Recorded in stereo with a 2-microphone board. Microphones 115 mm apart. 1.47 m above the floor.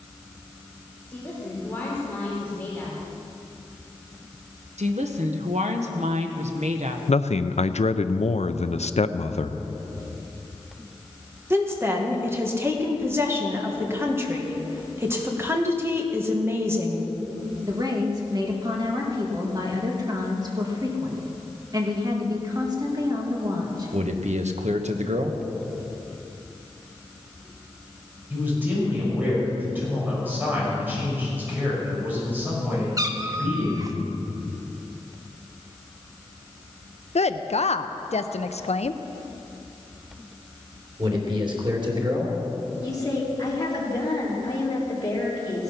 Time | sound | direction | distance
1.1 | a woman speaking | 15° left (ahead or behind) | 4.5 m
4.8 | a woman speaking | 80° right | 1.3 m
7.1 | a man speaking | 75° left (ahead or behind) | 0.6 m
11.5 | a woman speaking | 20° right (ahead or behind) | 1.7 m
17.6 | a woman speaking | 35° right (ahead or behind) | 1.9 m
23.9 | a man speaking | 80° right | 1.3 m
28.3 | a man speaking | 15° right (ahead or behind) | 7 m
33.0 | a cat meowing | 30° right (ahead or behind) | 1.0 m
37.1 | a woman speaking | 70° left (ahead or behind) | 0.6 m
41.0 | a man speaking | 45° right (ahead or behind) | 3 m
42.8 | a woman speaking | 35° left (ahead or behind) | 4 m